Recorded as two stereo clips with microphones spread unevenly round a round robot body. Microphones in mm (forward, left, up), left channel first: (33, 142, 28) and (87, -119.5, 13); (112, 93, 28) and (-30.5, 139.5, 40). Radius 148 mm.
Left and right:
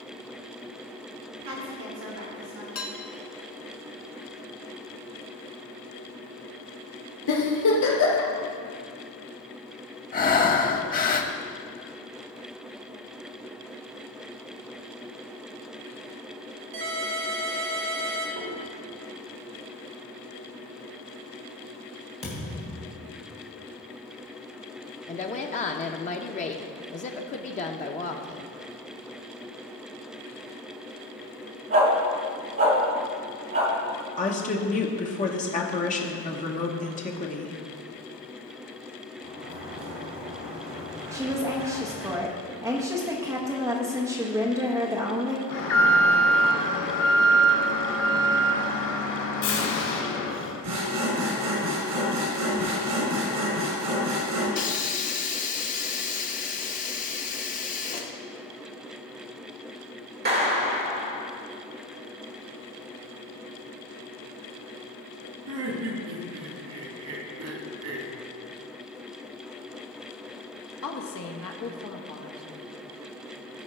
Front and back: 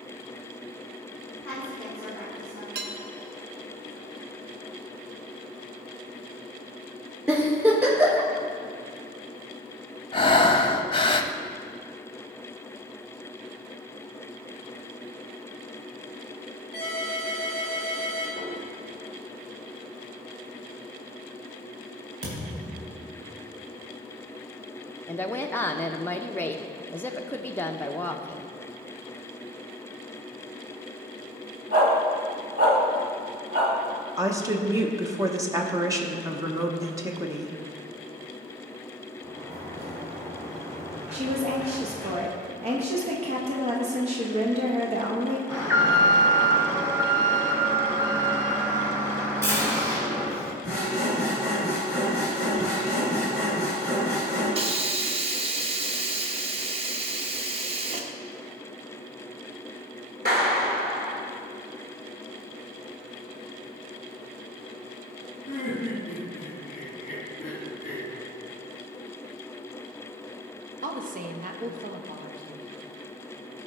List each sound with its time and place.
1.4 s a woman speaking: 95° right, 2.5 m; by 2.6 s 120° right, 2.5 m
2.8 s dishes clattering: 160° left, 0.9 m
7.3 s a giggle: 85° left, 3.5 m
10.1 s breathing: 40° left, 0.8 m
16.7 s a ringtone: 100° right, 2 m
18.4 s tapping: 100° right, 3.5 m
22.2 s a thud: 175° left, 1.7 m
25.1 s a woman speaking: 50° left, 0.6 m
31.7 s a dog barking: 140° right, 1.5 m
34.2 s a woman speaking: 115° left, 1.0 m
39.2 s a sliding door: 105° right, 3 m
41.1 s a woman speaking: 155° right, 0.9 m
45.5 s an alarm: 90° left, 2.5 m
50.6 s sawing: 75° right, 3 m
54.5 s a hiss: 150° left, 0.5 m
60.2 s a clap: 140° right, 1.4 m
65.5 s laughter: 70° right, 2 m
70.8 s a woman speaking: 140° left, 0.9 m